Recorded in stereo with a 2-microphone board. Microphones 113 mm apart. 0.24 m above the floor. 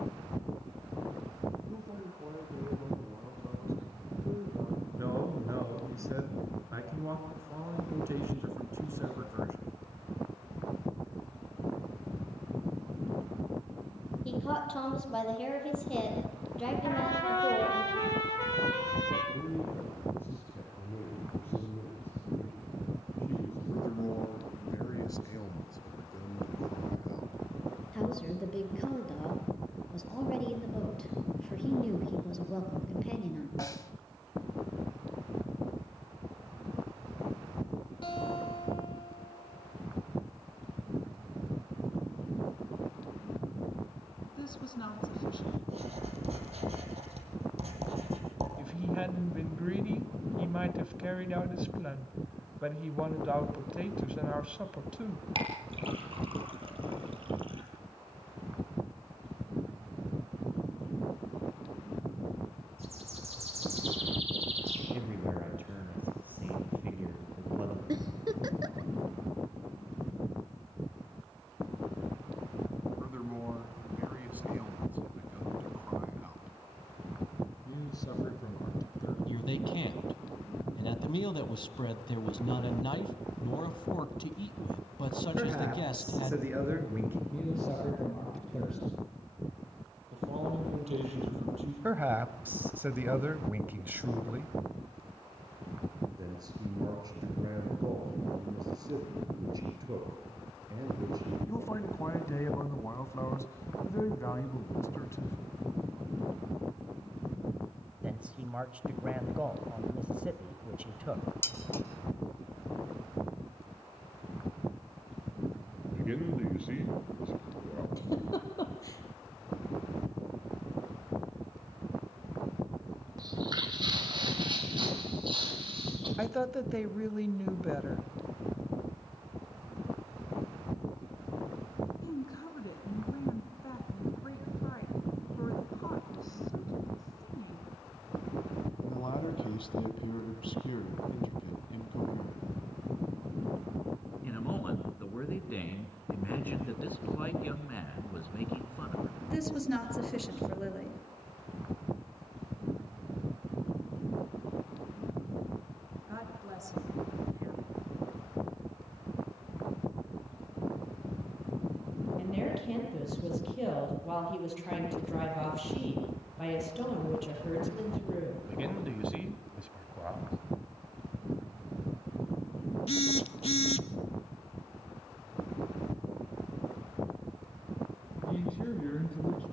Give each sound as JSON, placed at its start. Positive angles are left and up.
{"t": 1.7, "sound": "a man speaking", "side_deg": -30, "distance_m": 4.5}
{"t": 5.0, "sound": "a man speaking", "side_deg": -30, "distance_m": 4.0}
{"t": 7.3, "sound": "a man speaking", "side_deg": -25, "distance_m": 2.5}
{"t": 14.2, "sound": "a woman speaking", "side_deg": 10, "distance_m": 6.0}
{"t": 16.8, "sound": "a trumpet", "side_deg": 35, "distance_m": 6.0}
{"t": 19.3, "sound": "a man speaking", "side_deg": 15, "distance_m": 6.0}
{"t": 23.7, "sound": "a man speaking", "side_deg": 35, "distance_m": 4.0}
{"t": 27.9, "sound": "a woman speaking", "side_deg": 5, "distance_m": 4.5}
{"t": 33.6, "sound": "a snare drum", "side_deg": 30, "distance_m": 1.0}
{"t": 38.0, "sound": "a guitar", "side_deg": 45, "distance_m": 3.0}
{"t": 44.2, "sound": "a woman speaking", "side_deg": 45, "distance_m": 3.0}
{"t": 45.7, "sound": "writing", "side_deg": -70, "distance_m": 3.5}
{"t": 48.6, "sound": "a woman speaking", "side_deg": -10, "distance_m": 1.4}
{"t": 55.4, "sound": "a clink", "side_deg": -50, "distance_m": 3.5}
{"t": 62.8, "sound": "a bird", "side_deg": -65, "distance_m": 6.0}
{"t": 64.9, "sound": "a man speaking", "side_deg": -15, "distance_m": 4.5}
{"t": 67.9, "sound": "a giggle", "side_deg": -40, "distance_m": 0.8}
{"t": 73.0, "sound": "a man speaking", "side_deg": -15, "distance_m": 2.5}
{"t": 77.7, "sound": "a man speaking", "side_deg": 35, "distance_m": 3.5}
{"t": 79.3, "sound": "a man speaking", "side_deg": 45, "distance_m": 1.4}
{"t": 85.4, "sound": "a man speaking", "side_deg": -20, "distance_m": 4.0}
{"t": 87.3, "sound": "a man speaking", "side_deg": 5, "distance_m": 6.0}
{"t": 90.1, "sound": "a man speaking", "side_deg": -75, "distance_m": 8.0}
{"t": 91.8, "sound": "a man speaking", "side_deg": -15, "distance_m": 1.0}
{"t": 96.2, "sound": "a man speaking", "side_deg": -35, "distance_m": 4.5}
{"t": 101.5, "sound": "a man speaking", "side_deg": 25, "distance_m": 1.9}
{"t": 108.0, "sound": "a man speaking", "side_deg": -10, "distance_m": 1.0}
{"t": 111.4, "sound": "dishes clattering", "side_deg": 20, "distance_m": 1.2}
{"t": 115.9, "sound": "a man speaking", "side_deg": -10, "distance_m": 3.5}
{"t": 118.0, "sound": "a giggle", "side_deg": 30, "distance_m": 1.9}
{"t": 123.2, "sound": "footsteps", "side_deg": -35, "distance_m": 2.5}
{"t": 126.2, "sound": "a woman speaking", "side_deg": -5, "distance_m": 1.0}
{"t": 132.0, "sound": "a woman speaking", "side_deg": 35, "distance_m": 2.5}
{"t": 138.8, "sound": "a man speaking", "side_deg": 50, "distance_m": 1.9}
{"t": 144.2, "sound": "a man speaking", "side_deg": 15, "distance_m": 2.5}
{"t": 149.2, "sound": "a woman speaking", "side_deg": 0, "distance_m": 4.0}
{"t": 156.1, "sound": "a woman speaking", "side_deg": -30, "distance_m": 4.0}
{"t": 162.2, "sound": "a woman speaking", "side_deg": 0, "distance_m": 8.0}
{"t": 168.5, "sound": "a man speaking", "side_deg": -10, "distance_m": 1.7}
{"t": 172.9, "sound": "a phone buzzing", "side_deg": 60, "distance_m": 0.5}
{"t": 178.2, "sound": "a man speaking", "side_deg": 10, "distance_m": 3.5}